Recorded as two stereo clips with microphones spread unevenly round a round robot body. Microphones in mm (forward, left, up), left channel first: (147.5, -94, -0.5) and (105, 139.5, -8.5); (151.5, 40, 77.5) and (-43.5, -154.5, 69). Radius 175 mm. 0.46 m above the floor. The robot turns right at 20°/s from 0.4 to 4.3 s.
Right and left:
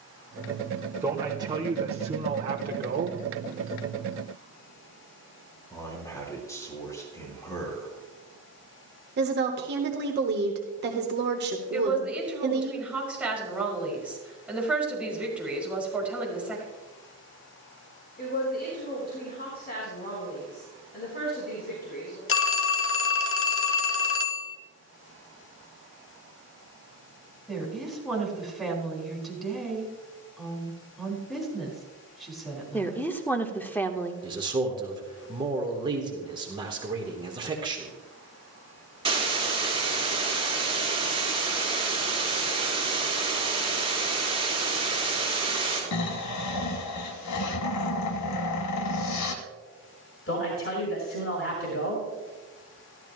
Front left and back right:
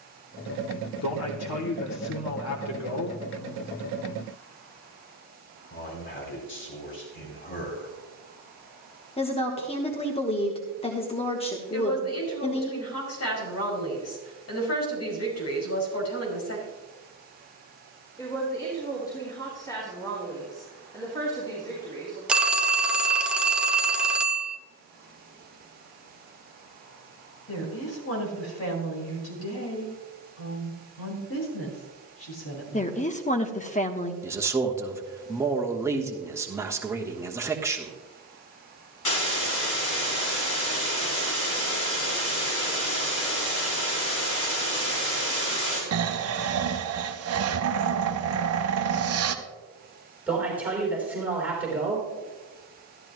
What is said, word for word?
Don't I tell you that soon I'll have to go? Crime had its source in her. Isabel candidly believed that his lordship would... It was the interval in the... between Hochstadt and Romilly's, and the first of these victories was foretelling the second. It was the interval between Hochstadt and Romilly's, and the first of these victories was... There is one of the family here today, on, on business, she said. There is one of the family. There's a sort of moral laziness masquerading as affection. Don't I tell you that soon I'll have to go?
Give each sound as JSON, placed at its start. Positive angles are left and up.
{"t": 1.0, "sound": "a man speaking", "azimuth_deg": 20, "distance_m": 1.3}
{"t": 5.7, "sound": "a man speaking", "azimuth_deg": 0, "distance_m": 3.0}
{"t": 9.2, "sound": "a woman speaking", "azimuth_deg": 110, "distance_m": 1.1}
{"t": 11.7, "sound": "a woman speaking", "azimuth_deg": 15, "distance_m": 5.0}
{"t": 18.2, "sound": "a woman speaking", "azimuth_deg": -30, "distance_m": 4.0}
{"t": 22.3, "sound": "a phone ringing", "azimuth_deg": -50, "distance_m": 1.0}
{"t": 27.5, "sound": "a woman speaking", "azimuth_deg": 10, "distance_m": 4.5}
{"t": 32.7, "sound": "a woman speaking", "azimuth_deg": 0, "distance_m": 1.1}
{"t": 34.2, "sound": "a man speaking", "azimuth_deg": 155, "distance_m": 1.1}
{"t": 39.0, "sound": "a hiss", "azimuth_deg": 35, "distance_m": 4.5}
{"t": 45.9, "sound": "snoring", "azimuth_deg": -100, "distance_m": 1.0}
{"t": 50.3, "sound": "a man speaking", "azimuth_deg": -50, "distance_m": 3.0}